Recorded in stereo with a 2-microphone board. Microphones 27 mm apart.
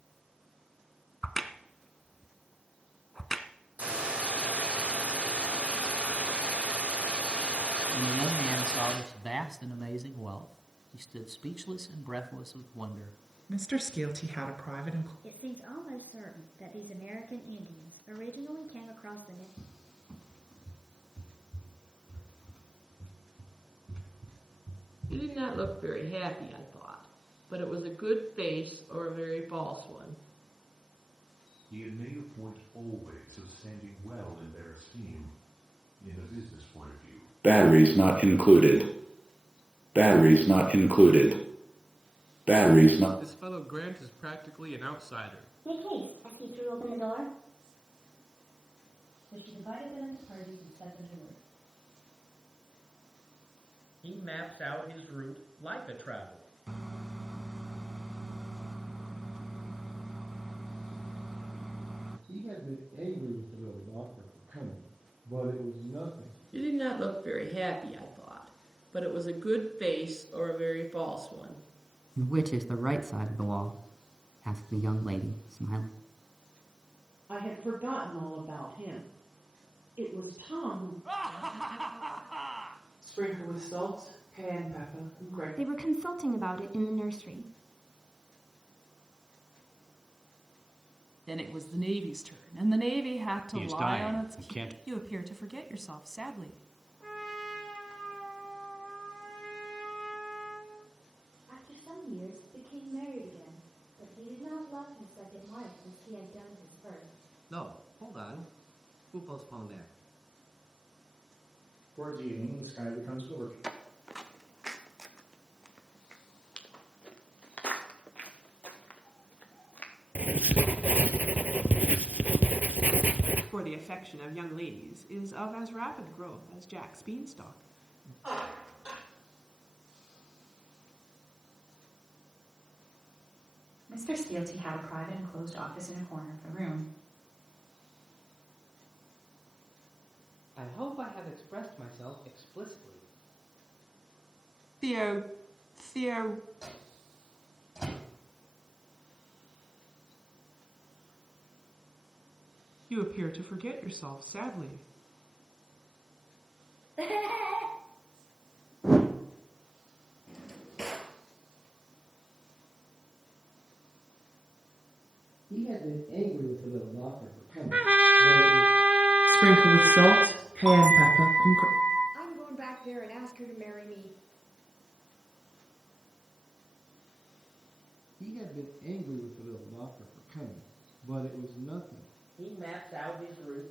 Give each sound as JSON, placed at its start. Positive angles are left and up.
{"t": 1.2, "sound": "a crack", "side_deg": 10, "distance_m": 1.2}
{"t": 3.8, "sound": "a hiss", "side_deg": -60, "distance_m": 7.0}
{"t": 7.9, "sound": "a man speaking", "side_deg": -10, "distance_m": 1.0}
{"t": 13.5, "sound": "a woman speaking", "side_deg": 0, "distance_m": 2.5}
{"t": 15.2, "sound": "a woman speaking", "side_deg": -65, "distance_m": 2.5}
{"t": 19.6, "sound": "a cupboard door", "side_deg": -35, "distance_m": 2.0}
{"t": 25.1, "sound": "a woman speaking", "side_deg": -45, "distance_m": 2.0}
{"t": 31.7, "sound": "a man speaking", "side_deg": -60, "distance_m": 5.0}
{"t": 37.4, "sound": "breathing", "side_deg": -50, "distance_m": 1.8}
{"t": 43.2, "sound": "a man speaking", "side_deg": 20, "distance_m": 1.4}
{"t": 45.6, "sound": "a woman speaking", "side_deg": -70, "distance_m": 6.0}
{"t": 49.3, "sound": "a woman speaking", "side_deg": -65, "distance_m": 5.0}
{"t": 54.0, "sound": "a man speaking", "side_deg": 50, "distance_m": 2.5}
{"t": 56.7, "sound": "a microwave", "side_deg": -5, "distance_m": 0.9}
{"t": 62.3, "sound": "a man speaking", "side_deg": -65, "distance_m": 6.0}
{"t": 66.5, "sound": "a woman speaking", "side_deg": 5, "distance_m": 2.5}
{"t": 72.2, "sound": "a man speaking", "side_deg": 10, "distance_m": 1.3}
{"t": 77.3, "sound": "a woman speaking", "side_deg": -75, "distance_m": 4.5}
{"t": 81.0, "sound": "laughter", "side_deg": -5, "distance_m": 1.4}
{"t": 83.0, "sound": "a woman speaking", "side_deg": -25, "distance_m": 7.5}
{"t": 85.6, "sound": "a woman speaking", "side_deg": 30, "distance_m": 1.4}
{"t": 91.3, "sound": "a woman speaking", "side_deg": 5, "distance_m": 1.0}
{"t": 93.5, "sound": "a man speaking", "side_deg": 30, "distance_m": 1.3}
{"t": 94.9, "sound": "a woman speaking", "side_deg": 15, "distance_m": 1.0}
{"t": 97.0, "sound": "a trumpet", "side_deg": 5, "distance_m": 4.5}
{"t": 101.5, "sound": "a woman speaking", "side_deg": -70, "distance_m": 7.5}
{"t": 107.5, "sound": "a man speaking", "side_deg": 25, "distance_m": 1.9}
{"t": 112.0, "sound": "a man speaking", "side_deg": -60, "distance_m": 8.0}
{"t": 113.6, "sound": "footsteps", "side_deg": -15, "distance_m": 2.0}
{"t": 120.2, "sound": "writing", "side_deg": -70, "distance_m": 0.7}
{"t": 123.5, "sound": "a woman speaking", "side_deg": -15, "distance_m": 1.6}
{"t": 128.2, "sound": "a squeak", "side_deg": -45, "distance_m": 4.5}
{"t": 133.9, "sound": "a woman speaking", "side_deg": -35, "distance_m": 9.0}
{"t": 140.6, "sound": "a man speaking", "side_deg": -45, "distance_m": 4.0}
{"t": 144.8, "sound": "a woman speaking", "side_deg": -20, "distance_m": 1.0}
{"t": 146.6, "sound": "a microwave", "side_deg": -25, "distance_m": 5.5}
{"t": 152.9, "sound": "a woman speaking", "side_deg": -40, "distance_m": 1.7}
{"t": 157.0, "sound": "laughter", "side_deg": -55, "distance_m": 3.5}
{"t": 158.8, "sound": "a whoosh", "side_deg": 5, "distance_m": 2.0}
{"t": 160.3, "sound": "a drawer", "side_deg": 15, "distance_m": 2.5}
{"t": 165.5, "sound": "a man speaking", "side_deg": -60, "distance_m": 6.0}
{"t": 167.7, "sound": "a trumpet", "side_deg": -55, "distance_m": 0.7}
{"t": 169.3, "sound": "a woman speaking", "side_deg": -55, "distance_m": 3.0}
{"t": 170.7, "sound": "a bell", "side_deg": -40, "distance_m": 6.0}
{"t": 172.1, "sound": "a woman speaking", "side_deg": -20, "distance_m": 3.5}
{"t": 178.2, "sound": "a man speaking", "side_deg": -35, "distance_m": 1.7}
{"t": 182.4, "sound": "a man speaking", "side_deg": -45, "distance_m": 8.0}